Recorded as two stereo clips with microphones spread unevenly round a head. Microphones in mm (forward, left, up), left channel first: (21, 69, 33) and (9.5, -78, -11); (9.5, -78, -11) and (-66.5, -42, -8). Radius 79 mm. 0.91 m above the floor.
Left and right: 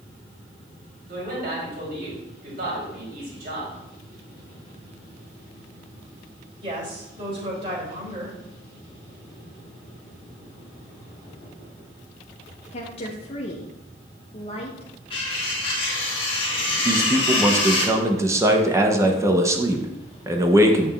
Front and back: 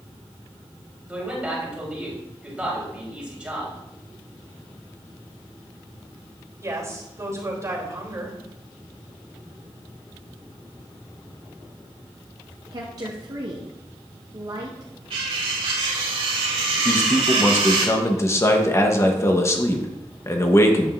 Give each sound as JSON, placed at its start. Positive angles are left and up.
{"t": 1.1, "sound": "a man speaking", "azimuth_deg": -130, "distance_m": 4.5}
{"t": 6.6, "sound": "a woman speaking", "azimuth_deg": -150, "distance_m": 3.5}
{"t": 12.7, "sound": "a woman speaking", "azimuth_deg": 135, "distance_m": 0.9}
{"t": 15.1, "sound": "cutlery clinking", "azimuth_deg": 145, "distance_m": 2.0}
{"t": 16.9, "sound": "a man speaking", "azimuth_deg": -60, "distance_m": 1.1}